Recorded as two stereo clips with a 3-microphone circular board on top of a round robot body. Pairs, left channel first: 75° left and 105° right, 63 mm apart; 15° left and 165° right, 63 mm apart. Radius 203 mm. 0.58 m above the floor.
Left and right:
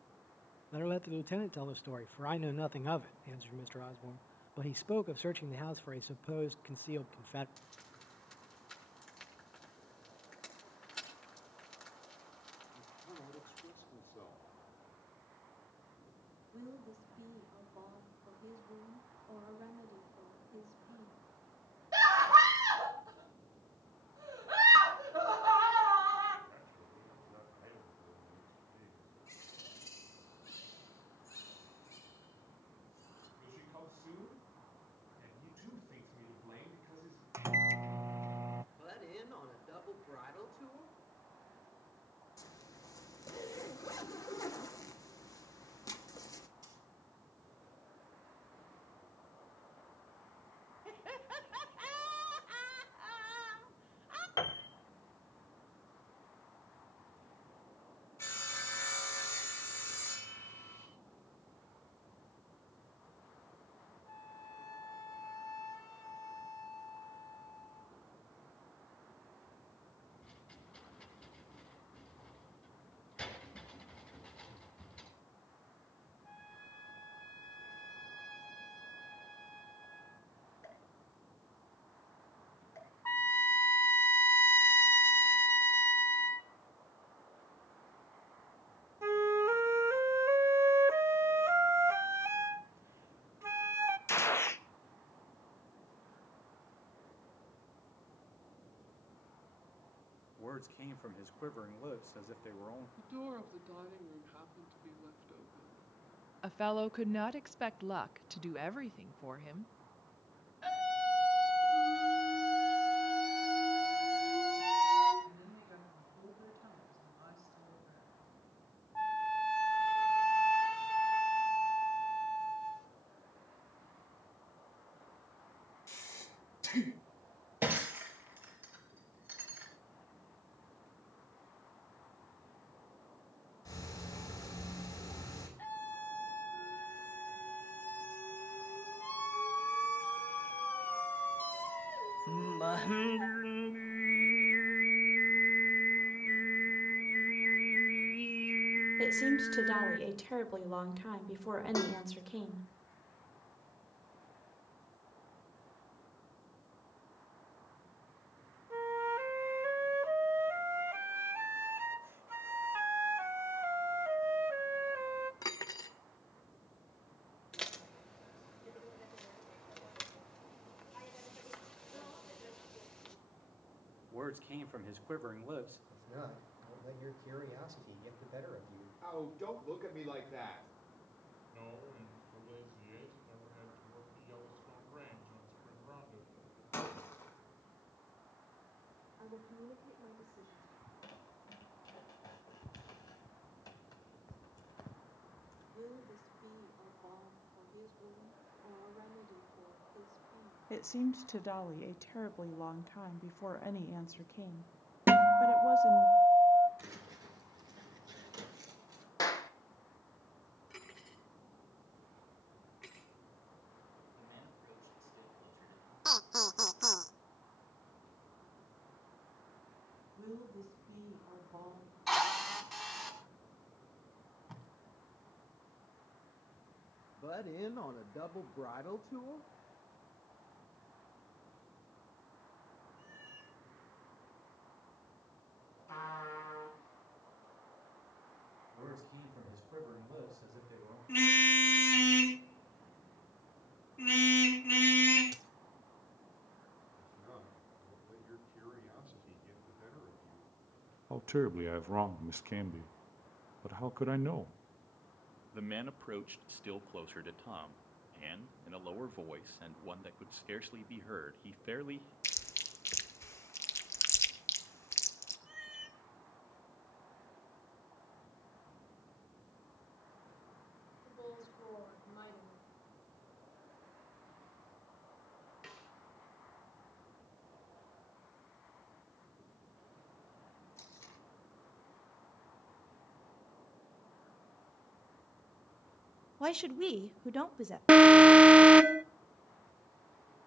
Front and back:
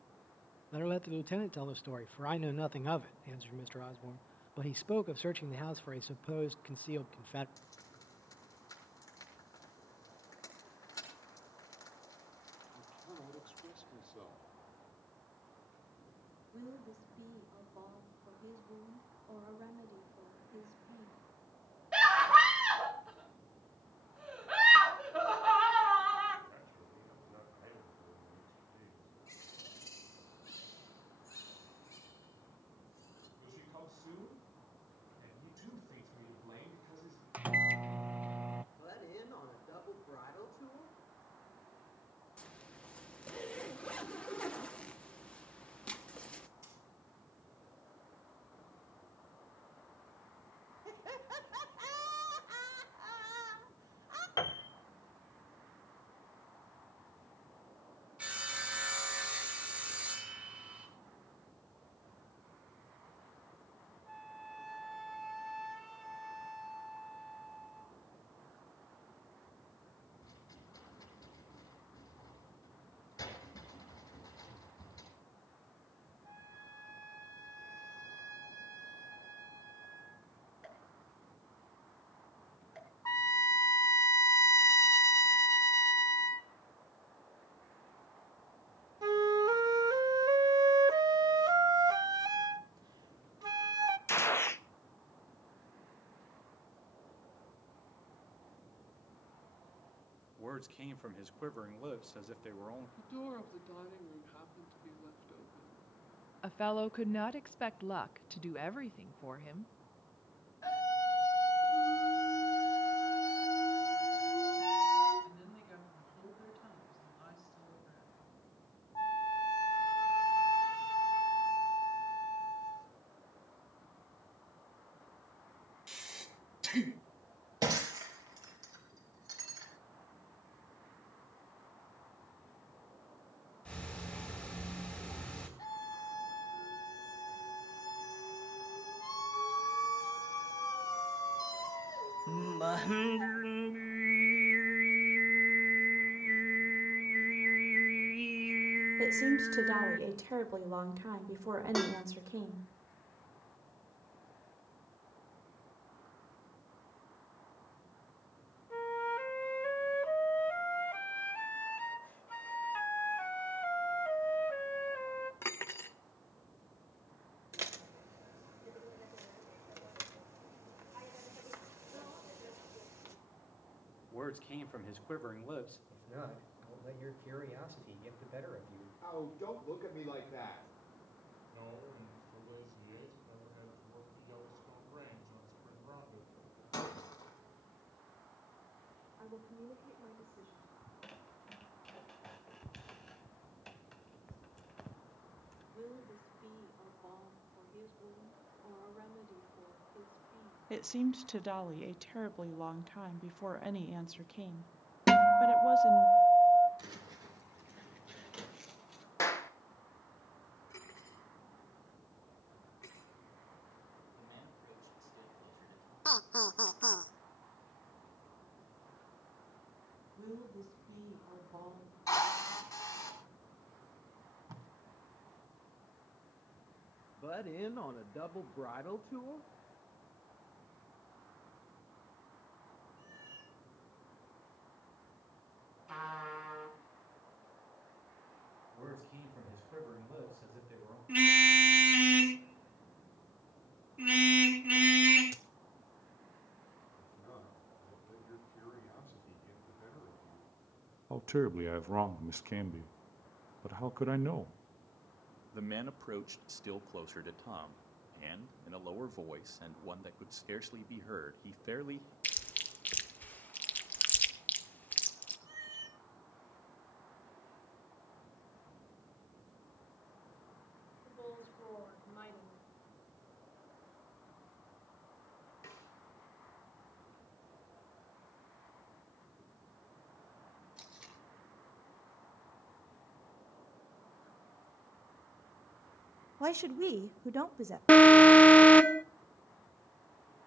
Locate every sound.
0.7 s a man speaking: 55° left, 0.6 m
7.6 s frying: 10° right, 7 m
12.7 s a man speaking: 125° left, 3 m
16.5 s a woman speaking: 135° right, 2.5 m
21.9 s a scream: 90° right, 3.5 m
26.5 s a man speaking: 140° right, 6.5 m
29.3 s a bird: 45° left, 3 m
33.4 s a man speaking: 155° right, 8 m
37.3 s a microwave: 110° right, 0.7 m
38.7 s a woman speaking: 10° right, 4 m
42.4 s a zipper: 85° left, 1.5 m
46.6 s a dropped coin: 125° right, 3.5 m
50.9 s laughter: 175° right, 2 m
54.4 s a piano: 45° left, 0.6 m
58.2 s sawing: 125° left, 5 m
64.1 s a flute: 110° left, 0.5 m
70.2 s a rattle: straight ahead, 7.5 m
76.2 s a trumpet: 160° left, 9.5 m
80.6 s a pop: 115° left, 7 m
83.0 s a trumpet: 30° left, 1.3 m
89.0 s a flute: 155° right, 0.5 m
94.1 s a gunshot: 45° left, 0.9 m
100.4 s a man speaking: 115° left, 1.4 m
103.0 s a woman speaking: 45° right, 2 m
106.4 s a woman speaking: 25° right, 0.6 m
110.6 s a scream: 20° right, 6.5 m
115.2 s a woman speaking: 80° right, 9.5 m
119.0 s a flute: 5° right, 0.9 m
125.9 s breathing: 115° left, 3 m
127.6 s breaking glass: 165° right, 4 m
133.7 s ticking: 90° left, 6.5 m
135.6 s a scream: 15° left, 5 m
142.3 s singing: 115° left, 1.3 m
149.0 s a woman speaking: 160° left, 3 m
151.7 s dishes clattering: 100° left, 1.1 m
158.7 s a flute: 50° right, 0.5 m
165.4 s cutlery clinking: 65° left, 1.1 m
167.5 s dishes clattering: 150° left, 1.9 m
174.1 s a man speaking: 50° right, 1.7 m
175.9 s a man speaking: 110° right, 3 m
179.0 s a man speaking: 20° right, 3.5 m
181.5 s a man speaking: 175° right, 6 m
186.7 s breaking glass: 25° left, 3 m
189.2 s a woman speaking: 120° right, 3 m
190.8 s a squeak: 95° left, 1.0 m
195.7 s a woman speaking: 105° right, 3.5 m
200.7 s a woman speaking: 110° left, 1.1 m
205.1 s a guitar: 70° right, 0.7 m
206.8 s footsteps: 160° right, 0.8 m; by 209.0 s 80° right, 1.6 m
209.2 s a clap: 55° left, 1.9 m
210.7 s cutlery clinking: 20° right, 7 m
214.1 s a man speaking: 145° right, 5 m
216.1 s laughter: 25° right, 0.7 m
220.2 s a woman speaking: 145° right, 8 m
222.1 s a drill: 15° right, 5.5 m
224.5 s tape being pulled: 165° left, 2.5 m
227.2 s a woman speaking: 70° left, 1.0 m
233.0 s a cat meowing: 150° right, 4 m
235.9 s a trumpet: 120° left, 10 m
238.7 s a man speaking: 110° right, 9 m
241.1 s a car horn: 130° left, 5 m
245.3 s a dropped coin: 125° right, 1.0 m
247.0 s a man speaking: 40° right, 5 m
251.1 s a man speaking: 140° right, 0.9 m
255.5 s a man speaking: 165° right, 0.9 m
262.2 s chewing: 65° left, 1.4 m
265.5 s a cat meowing: 175° left, 0.8 m
271.1 s a woman speaking: 75° left, 5 m
275.6 s a snare drum: 25° right, 5.5 m
280.8 s tape being pulled: 120° left, 7.5 m
286.4 s a woman speaking: straight behind, 1.0 m
287.9 s an alarm: 45° right, 0.8 m